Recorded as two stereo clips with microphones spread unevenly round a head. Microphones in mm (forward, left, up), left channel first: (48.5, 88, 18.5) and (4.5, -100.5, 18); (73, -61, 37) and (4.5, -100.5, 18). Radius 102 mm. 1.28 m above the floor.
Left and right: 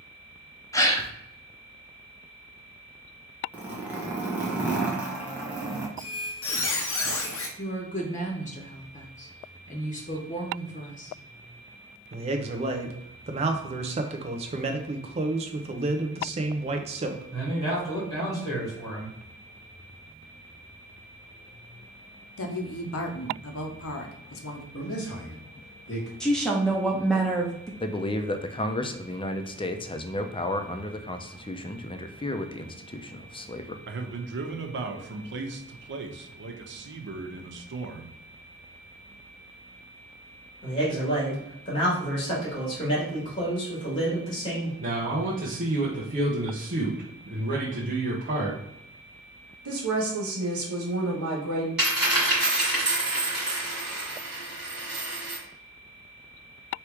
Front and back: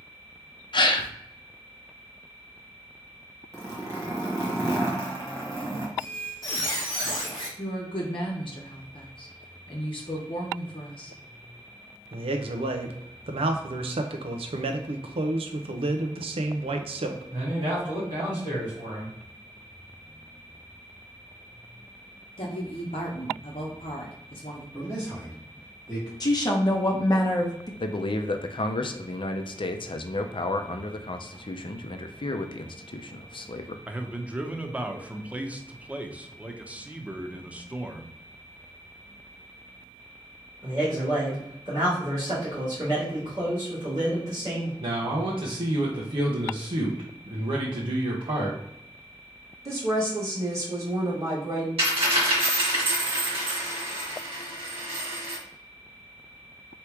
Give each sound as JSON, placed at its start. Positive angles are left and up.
{"t": 0.7, "sound": "a gasp", "azimuth_deg": 5, "distance_m": 0.7}
{"t": 3.5, "sound": "a zipper", "azimuth_deg": -175, "distance_m": 1.1}
{"t": 6.0, "sound": "a squeak", "azimuth_deg": 85, "distance_m": 1.0}
{"t": 7.6, "sound": "a woman speaking", "azimuth_deg": 25, "distance_m": 0.8}
{"t": 12.1, "sound": "a man speaking", "azimuth_deg": -165, "distance_m": 0.5}
{"t": 17.3, "sound": "a man speaking", "azimuth_deg": 150, "distance_m": 2.0}
{"t": 22.4, "sound": "a woman speaking", "azimuth_deg": 65, "distance_m": 0.8}
{"t": 24.7, "sound": "a man speaking", "azimuth_deg": 125, "distance_m": 1.5}
{"t": 26.2, "sound": "a woman speaking", "azimuth_deg": -10, "distance_m": 0.7}
{"t": 27.8, "sound": "a man speaking", "azimuth_deg": 10, "distance_m": 0.5}
{"t": 33.9, "sound": "a man speaking", "azimuth_deg": -75, "distance_m": 0.9}
{"t": 40.6, "sound": "a man speaking", "azimuth_deg": 145, "distance_m": 1.9}
{"t": 44.8, "sound": "a man speaking", "azimuth_deg": -155, "distance_m": 0.9}
{"t": 49.6, "sound": "a woman speaking", "azimuth_deg": -105, "distance_m": 1.4}
{"t": 51.8, "sound": "a dropped coin", "azimuth_deg": 170, "distance_m": 1.8}